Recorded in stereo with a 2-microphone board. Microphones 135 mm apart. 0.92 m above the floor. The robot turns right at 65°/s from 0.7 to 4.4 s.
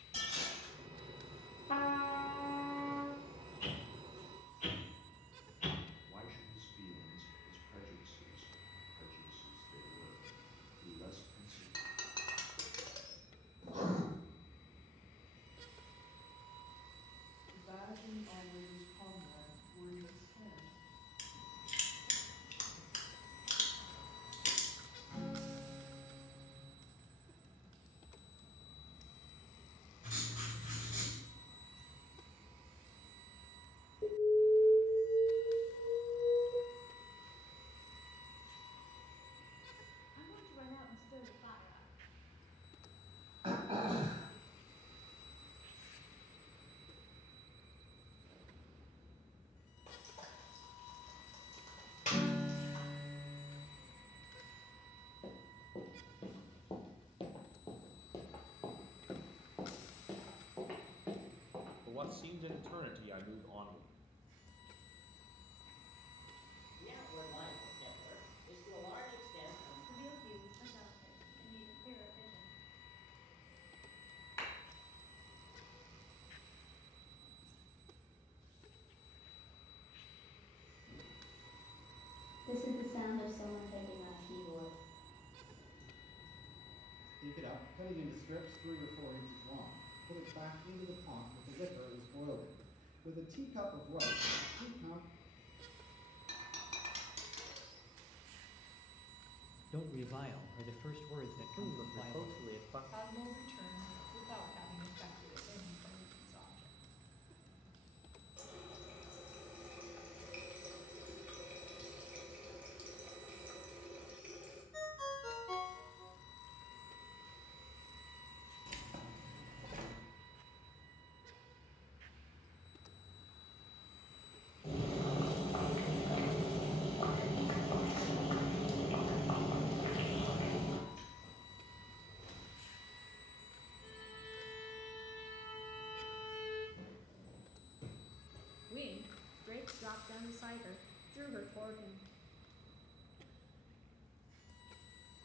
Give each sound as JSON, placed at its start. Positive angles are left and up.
{"t": 0.1, "sound": "dishes clattering", "side_deg": -55, "distance_m": 3.0}
{"t": 1.7, "sound": "a trumpet", "azimuth_deg": 105, "distance_m": 0.9}
{"t": 3.6, "sound": "a whoosh", "side_deg": 20, "distance_m": 3.0}
{"t": 6.1, "sound": "a man speaking", "side_deg": -10, "distance_m": 1.6}
{"t": 11.7, "sound": "breaking glass", "side_deg": 30, "distance_m": 0.9}
{"t": 13.6, "sound": "writing", "side_deg": -65, "distance_m": 2.0}
{"t": 17.5, "sound": "a woman speaking", "side_deg": 35, "distance_m": 1.8}
{"t": 21.2, "sound": "crushing", "side_deg": 65, "distance_m": 0.9}
{"t": 25.1, "sound": "a guitar", "side_deg": -10, "distance_m": 1.4}
{"t": 30.0, "sound": "writing", "side_deg": 80, "distance_m": 3.5}
{"t": 34.0, "sound": "an alarm", "side_deg": 55, "distance_m": 1.5}
{"t": 40.1, "sound": "a woman speaking", "side_deg": 55, "distance_m": 1.1}
{"t": 43.4, "sound": "throat clearing", "side_deg": -45, "distance_m": 1.6}
{"t": 49.9, "sound": "frying", "side_deg": 60, "distance_m": 1.9}
{"t": 52.1, "sound": "a guitar", "side_deg": 0, "distance_m": 0.6}
{"t": 55.2, "sound": "running footsteps", "side_deg": 45, "distance_m": 1.8}
{"t": 61.9, "sound": "a man speaking", "side_deg": -45, "distance_m": 0.6}
{"t": 66.8, "sound": "a man speaking", "side_deg": 60, "distance_m": 2.0}
{"t": 69.9, "sound": "a woman speaking", "side_deg": 5, "distance_m": 1.6}
{"t": 74.4, "sound": "a clap", "side_deg": 20, "distance_m": 2.5}
{"t": 80.9, "sound": "typing on a keyboard", "side_deg": 40, "distance_m": 1.7}
{"t": 87.2, "sound": "a man speaking", "side_deg": -70, "distance_m": 1.3}
{"t": 94.0, "sound": "dishes clattering", "side_deg": -50, "distance_m": 1.9}
{"t": 96.3, "sound": "breaking glass", "side_deg": -55, "distance_m": 1.2}
{"t": 99.7, "sound": "a man speaking", "side_deg": 10, "distance_m": 0.6}
{"t": 101.4, "sound": "a man speaking", "side_deg": -30, "distance_m": 0.6}
{"t": 102.9, "sound": "a woman speaking", "side_deg": 5, "distance_m": 1.5}
{"t": 108.4, "sound": "a running tap", "side_deg": -10, "distance_m": 1.1}
{"t": 114.7, "sound": "a ringtone", "side_deg": 5, "distance_m": 1.3}
{"t": 118.7, "sound": "keys jangling", "side_deg": -85, "distance_m": 0.7}
{"t": 124.6, "sound": "boiling", "side_deg": 45, "distance_m": 1.2}
{"t": 130.9, "sound": "keys jangling", "side_deg": 85, "distance_m": 3.0}
{"t": 133.8, "sound": "a violin", "side_deg": 70, "distance_m": 1.7}
{"t": 136.8, "sound": "footsteps", "side_deg": 35, "distance_m": 1.1}
{"t": 138.7, "sound": "a woman speaking", "side_deg": -20, "distance_m": 0.6}